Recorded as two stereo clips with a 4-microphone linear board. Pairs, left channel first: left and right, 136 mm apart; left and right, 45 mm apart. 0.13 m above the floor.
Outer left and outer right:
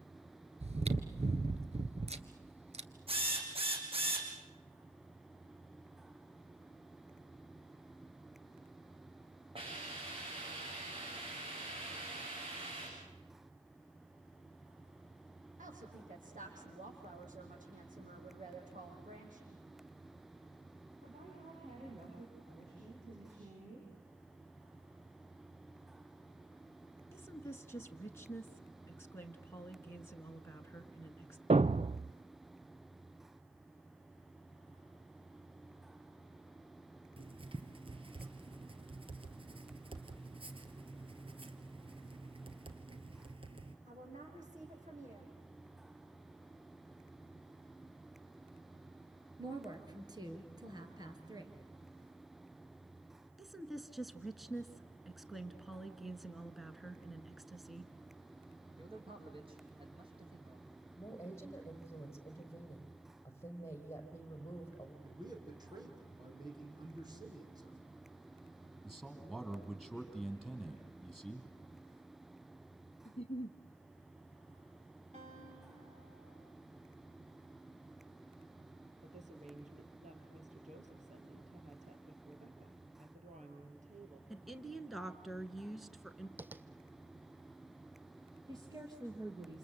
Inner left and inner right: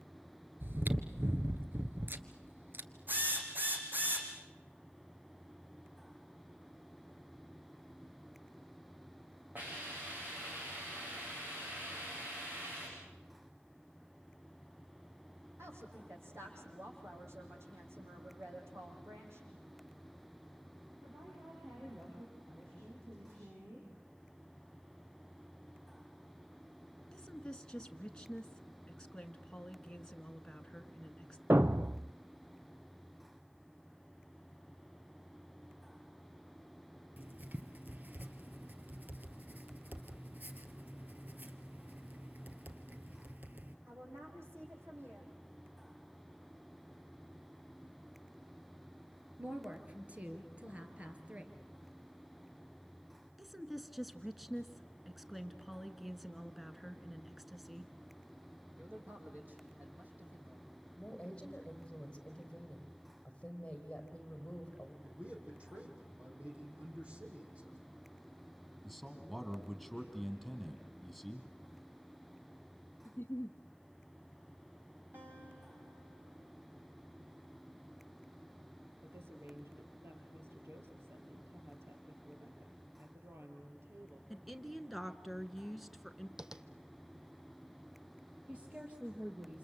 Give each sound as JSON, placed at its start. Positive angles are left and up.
{"t": 0.6, "sound": "chewing", "side_deg": -50, "distance_m": 1.4}
{"t": 3.1, "sound": "a drill", "side_deg": -45, "distance_m": 4.0}
{"t": 9.6, "sound": "a hiss", "side_deg": -40, "distance_m": 10.0}
{"t": 15.6, "sound": "a woman speaking", "side_deg": -70, "distance_m": 6.0}
{"t": 21.0, "sound": "a woman speaking", "side_deg": -55, "distance_m": 8.0}
{"t": 27.1, "sound": "a woman speaking", "side_deg": 20, "distance_m": 1.3}
{"t": 31.5, "sound": "a thud", "side_deg": -55, "distance_m": 0.5}
{"t": 37.2, "sound": "writing", "side_deg": -40, "distance_m": 1.7}
{"t": 43.9, "sound": "a woman speaking", "side_deg": -65, "distance_m": 6.0}
{"t": 49.4, "sound": "a woman speaking", "side_deg": -30, "distance_m": 2.5}
{"t": 53.4, "sound": "a woman speaking", "side_deg": 0, "distance_m": 1.4}
{"t": 58.8, "sound": "a man speaking", "side_deg": -40, "distance_m": 5.0}
{"t": 61.0, "sound": "a woman speaking", "side_deg": 20, "distance_m": 5.0}
{"t": 65.0, "sound": "a man speaking", "side_deg": -30, "distance_m": 5.5}
{"t": 68.8, "sound": "a man speaking", "side_deg": 0, "distance_m": 3.5}
{"t": 73.0, "sound": "a giggle", "side_deg": 50, "distance_m": 0.8}
{"t": 75.1, "sound": "a guitar", "side_deg": -55, "distance_m": 5.5}
{"t": 79.0, "sound": "a woman speaking", "side_deg": -60, "distance_m": 3.0}
{"t": 84.3, "sound": "a woman speaking", "side_deg": 0, "distance_m": 1.3}
{"t": 86.4, "sound": "tapping", "side_deg": -15, "distance_m": 0.9}
{"t": 88.5, "sound": "a woman speaking", "side_deg": -25, "distance_m": 2.0}